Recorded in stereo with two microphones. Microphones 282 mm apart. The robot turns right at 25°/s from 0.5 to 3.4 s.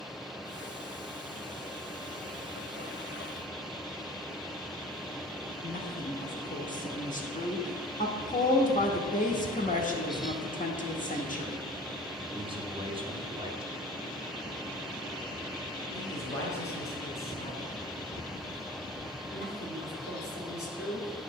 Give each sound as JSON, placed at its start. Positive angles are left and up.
{"t": 5.6, "sound": "a woman speaking", "side_deg": 30, "distance_m": 1.1}
{"t": 12.3, "sound": "a man speaking", "side_deg": -20, "distance_m": 1.0}
{"t": 15.9, "sound": "a man speaking", "side_deg": 50, "distance_m": 2.5}
{"t": 19.3, "sound": "a woman speaking", "side_deg": 60, "distance_m": 2.0}